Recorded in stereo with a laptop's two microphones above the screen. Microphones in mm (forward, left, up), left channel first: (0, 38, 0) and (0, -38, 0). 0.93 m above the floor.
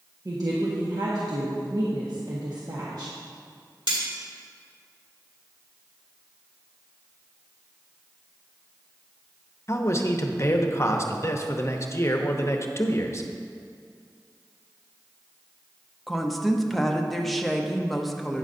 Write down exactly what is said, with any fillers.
He did what he had to do with neatness and dispatch. How was he to bear the cost of this for the next year or the next two years? Constance patted their shaggy mouse-colored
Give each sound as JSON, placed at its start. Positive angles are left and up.
{"t": 0.2, "sound": "a woman speaking", "side_deg": -55, "distance_m": 1.3}
{"t": 3.9, "sound": "cutlery clinking", "side_deg": -80, "distance_m": 1.7}
{"t": 9.7, "sound": "a man speaking", "side_deg": 40, "distance_m": 0.9}
{"t": 16.1, "sound": "a woman speaking", "side_deg": 0, "distance_m": 0.9}